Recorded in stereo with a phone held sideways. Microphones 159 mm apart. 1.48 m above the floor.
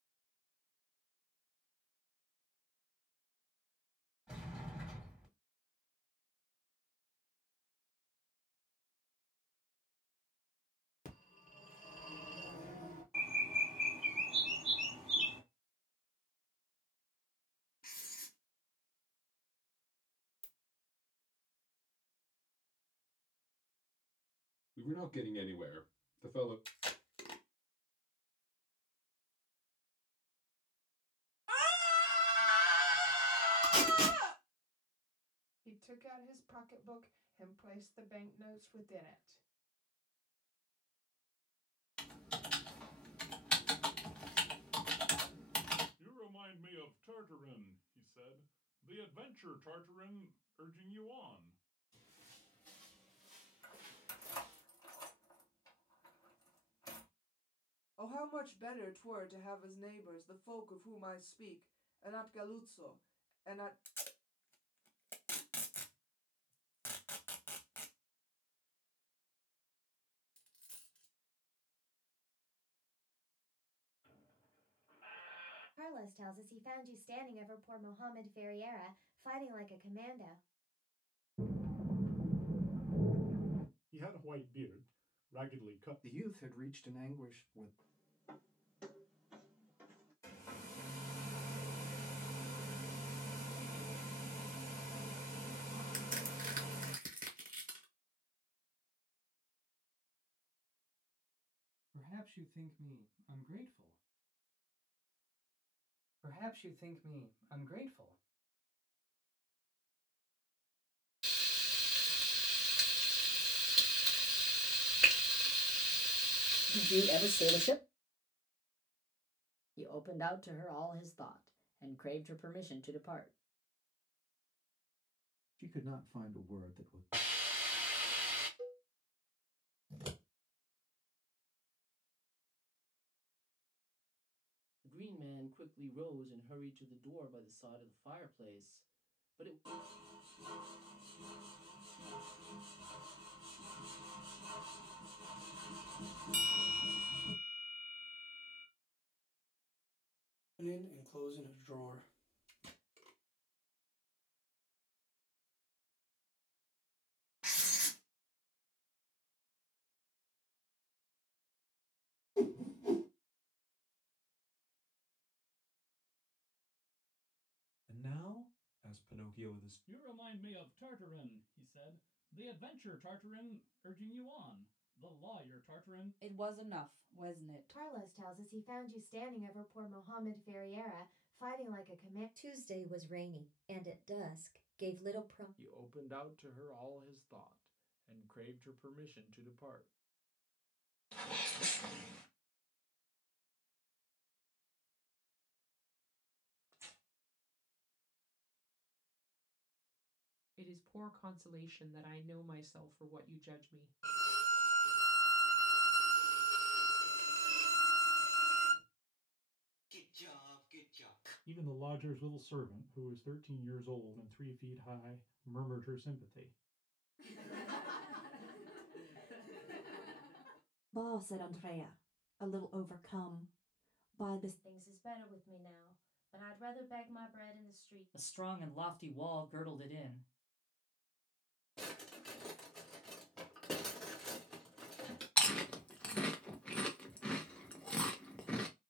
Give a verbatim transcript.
We were not getting anywhere. The fellow... He took out his pocketbook and placed the banknotes within it. You remind me of Tartarin, he said. The adventure, Tartarin, urging you on. Oh, how much better 'twere to have as neighbors the folk of whom I speak, and at Galuzzo, and at... Carlos tells us he found you standing over poor Mohammed Ferreira, fighting like a commando. He had a white beard, raggedly cut. The youth had reached an anguish with... Perhaps you think me ungrateful. Perhaps you think me ungrateful. Did you ever sail a ship? He opened out to her all his thought, and craved her permission to depart. She could not find a word that would... The green man quickly rose and hurried to the door by the side of the fireplace, but it... Opening and closing a drawer. And now, asked Pinocchio with his... You remind me of Tartarin, he said. The adventure, Tartarin, urging you on. The lawyer, Tartarin. It was enough, wasn't it? Carlos tells us he found you standing over poor Mohammed Ferreira, fighting like a command... Tuesday was rainy, and at dusk gave little prom... He opened out to her all his thought, and craved her permission to depart. It is poor consolation that I know myself for what you judge me. Good job, good job. Even the lodger's little servant, who was thirteen years old and three feet high, murmured her sympathy. Bah, said Andrea, a little overcome by this. Things is better with me now, but I'd rather beg my bread in the street. A strong and lofty wall girdled it in.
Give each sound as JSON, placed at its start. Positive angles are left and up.
{"t": 4.3, "sound": "a sliding door", "side_deg": -5, "distance_m": 1.7}
{"t": 11.1, "sound": "a phone ringing", "side_deg": 55, "distance_m": 0.8}
{"t": 13.1, "sound": "a bird", "side_deg": -5, "distance_m": 1.7}
{"t": 17.8, "sound": "writing", "side_deg": 70, "distance_m": 0.7}
{"t": 20.4, "sound": "a ringtone", "side_deg": 40, "distance_m": 0.7}
{"t": 24.8, "sound": "a man speaking", "side_deg": 50, "distance_m": 1.2}
{"t": 26.6, "sound": "tape being pulled", "side_deg": 35, "distance_m": 0.6}
{"t": 31.5, "sound": "a scream", "side_deg": -30, "distance_m": 1.4}
{"t": 33.6, "sound": "tape being pulled", "side_deg": 35, "distance_m": 1.5}
{"t": 35.6, "sound": "a woman speaking", "side_deg": -20, "distance_m": 1.2}
{"t": 42.0, "sound": "typing on a keyboard", "side_deg": 5, "distance_m": 0.8}
{"t": 46.0, "sound": "a man speaking", "side_deg": -10, "distance_m": 1.1}
{"t": 51.9, "sound": "footsteps", "side_deg": 25, "distance_m": 1.6}
{"t": 53.6, "sound": "keys jangling", "side_deg": 20, "distance_m": 1.0}
{"t": 58.0, "sound": "a woman speaking", "side_deg": 30, "distance_m": 1.0}
{"t": 63.9, "sound": "tape being pulled", "side_deg": 15, "distance_m": 0.6}
{"t": 70.4, "sound": "a dropped coin", "side_deg": 10, "distance_m": 0.7}
{"t": 74.0, "sound": "a squeak", "side_deg": 35, "distance_m": 1.4}
{"t": 75.8, "sound": "a woman speaking", "side_deg": -65, "distance_m": 0.8}
{"t": 81.4, "sound": "breathing", "side_deg": -25, "distance_m": 1.4}
{"t": 83.9, "sound": "a man speaking", "side_deg": -20, "distance_m": 1.1}
{"t": 86.0, "sound": "a man speaking", "side_deg": 5, "distance_m": 1.0}
{"t": 87.8, "sound": "footsteps", "side_deg": 30, "distance_m": 1.7}
{"t": 90.2, "sound": "a hair dryer", "side_deg": 20, "distance_m": 1.2}
{"t": 95.9, "sound": "a crack", "side_deg": -60, "distance_m": 0.8}
{"t": 101.9, "sound": "a man speaking", "side_deg": -55, "distance_m": 1.0}
{"t": 106.2, "sound": "a man speaking", "side_deg": -20, "distance_m": 1.3}
{"t": 111.2, "sound": "frying", "side_deg": 0, "distance_m": 1.3}
{"t": 116.7, "sound": "a man speaking", "side_deg": 35, "distance_m": 0.9}
{"t": 119.8, "sound": "a man speaking", "side_deg": 20, "distance_m": 0.7}
{"t": 125.6, "sound": "a man speaking", "side_deg": -30, "distance_m": 1.5}
{"t": 127.1, "sound": "a hiss", "side_deg": -15, "distance_m": 1.5}
{"t": 128.6, "sound": "a cowbell", "side_deg": -30, "distance_m": 0.5}
{"t": 129.9, "sound": "scissors", "side_deg": -35, "distance_m": 1.4}
{"t": 134.8, "sound": "a woman speaking", "side_deg": -50, "distance_m": 1.0}
{"t": 139.7, "sound": "dishes clattering", "side_deg": -35, "distance_m": 1.6}
{"t": 146.3, "sound": "a bell", "side_deg": -60, "distance_m": 0.5}
{"t": 150.6, "sound": "a drawer", "side_deg": 40, "distance_m": 0.7}
{"t": 152.5, "sound": "tape being pulled", "side_deg": -40, "distance_m": 1.0}
{"t": 157.4, "sound": "writing", "side_deg": -5, "distance_m": 1.5}
{"t": 162.4, "sound": "a whoosh", "side_deg": 25, "distance_m": 1.5}
{"t": 167.9, "sound": "a man speaking", "side_deg": 30, "distance_m": 1.4}
{"t": 169.9, "sound": "a man speaking", "side_deg": 55, "distance_m": 1.1}
{"t": 176.2, "sound": "a woman speaking", "side_deg": -45, "distance_m": 0.8}
{"t": 177.7, "sound": "a woman speaking", "side_deg": 40, "distance_m": 1.4}
{"t": 182.4, "sound": "a woman speaking", "side_deg": -60, "distance_m": 0.7}
{"t": 185.6, "sound": "a man speaking", "side_deg": -10, "distance_m": 0.6}
{"t": 191.1, "sound": "a sneeze", "side_deg": 5, "distance_m": 1.1}
{"t": 196.7, "sound": "tearing paper", "side_deg": -15, "distance_m": 0.6}
{"t": 200.6, "sound": "a woman speaking", "side_deg": -25, "distance_m": 0.6}
{"t": 204.0, "sound": "a violin", "side_deg": 20, "distance_m": 0.6}
{"t": 209.9, "sound": "singing", "side_deg": 70, "distance_m": 0.8}
{"t": 211.5, "sound": "a man speaking", "side_deg": 25, "distance_m": 1.4}
{"t": 217.2, "sound": "laughter", "side_deg": 75, "distance_m": 0.6}
{"t": 220.9, "sound": "a woman speaking", "side_deg": 20, "distance_m": 0.7}
{"t": 224.6, "sound": "a woman speaking", "side_deg": 25, "distance_m": 1.3}
{"t": 228.1, "sound": "a man speaking", "side_deg": 45, "distance_m": 0.7}
{"t": 231.8, "sound": "a drawer", "side_deg": 5, "distance_m": 1.0}
{"t": 235.4, "sound": "chewing", "side_deg": 5, "distance_m": 0.6}